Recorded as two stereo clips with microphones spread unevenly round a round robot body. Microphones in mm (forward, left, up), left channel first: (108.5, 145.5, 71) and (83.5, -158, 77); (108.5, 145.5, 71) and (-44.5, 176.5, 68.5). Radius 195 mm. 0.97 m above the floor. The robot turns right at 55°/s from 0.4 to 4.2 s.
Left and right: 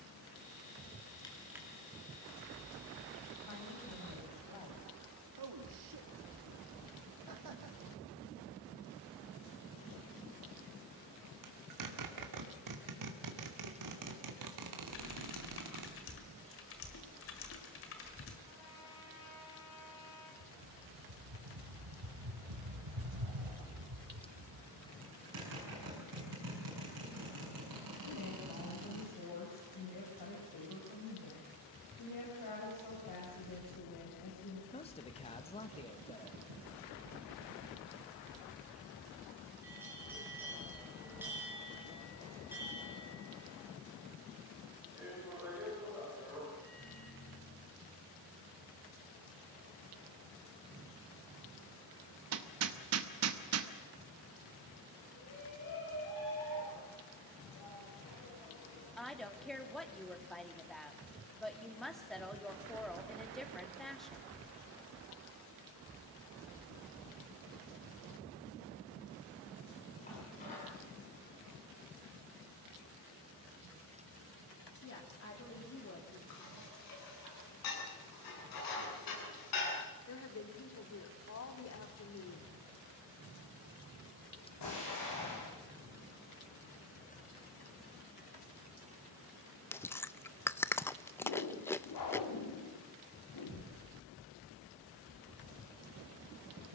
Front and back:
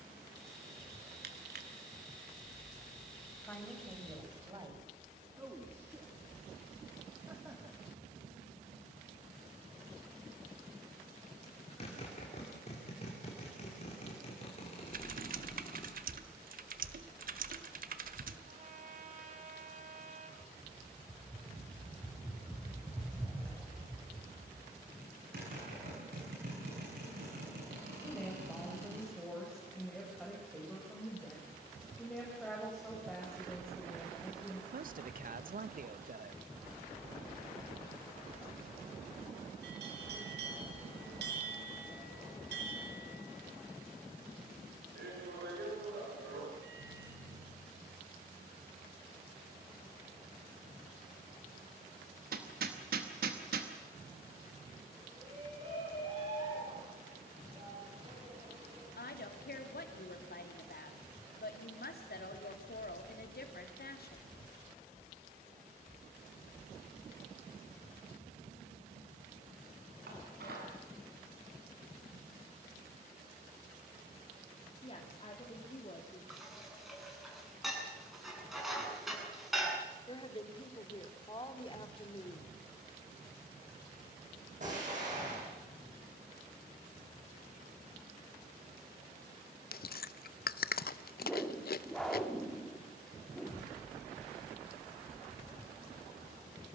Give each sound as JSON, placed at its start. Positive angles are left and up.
{"t": 1.2, "sound": "crushing", "azimuth_deg": 165, "distance_m": 2.5}
{"t": 3.5, "sound": "a woman speaking", "azimuth_deg": 65, "distance_m": 5.5}
{"t": 5.4, "sound": "a man speaking", "azimuth_deg": -110, "distance_m": 2.0}
{"t": 11.4, "sound": "a zipper", "azimuth_deg": -75, "distance_m": 2.5}
{"t": 14.9, "sound": "typing on a keyboard", "azimuth_deg": 145, "distance_m": 1.5}
{"t": 18.5, "sound": "a trumpet", "azimuth_deg": 130, "distance_m": 4.0}
{"t": 20.4, "sound": "a rattle", "azimuth_deg": -105, "distance_m": 2.5}
{"t": 25.0, "sound": "a zipper", "azimuth_deg": -145, "distance_m": 6.0}
{"t": 28.0, "sound": "a woman speaking", "azimuth_deg": 75, "distance_m": 6.0}
{"t": 34.7, "sound": "a man speaking", "azimuth_deg": 155, "distance_m": 1.3}
{"t": 39.6, "sound": "a bell", "azimuth_deg": 180, "distance_m": 4.5}
{"t": 46.6, "sound": "a microwave", "azimuth_deg": -175, "distance_m": 3.5}
{"t": 52.3, "sound": "hammering", "azimuth_deg": -145, "distance_m": 0.9}
{"t": 55.1, "sound": "a shout", "azimuth_deg": 120, "distance_m": 9.5}
{"t": 59.0, "sound": "a woman speaking", "azimuth_deg": -5, "distance_m": 3.0}
{"t": 70.1, "sound": "dishes clattering", "azimuth_deg": 160, "distance_m": 6.0}
{"t": 74.8, "sound": "a woman speaking", "azimuth_deg": 40, "distance_m": 3.0}
{"t": 76.3, "sound": "dishes clattering", "azimuth_deg": 80, "distance_m": 8.0}
{"t": 80.1, "sound": "a woman speaking", "azimuth_deg": 45, "distance_m": 3.0}
{"t": 84.6, "sound": "an explosion", "azimuth_deg": 130, "distance_m": 10.0}
{"t": 89.7, "sound": "chewing", "azimuth_deg": 5, "distance_m": 0.8}
{"t": 91.2, "sound": "a whoosh", "azimuth_deg": 75, "distance_m": 3.5}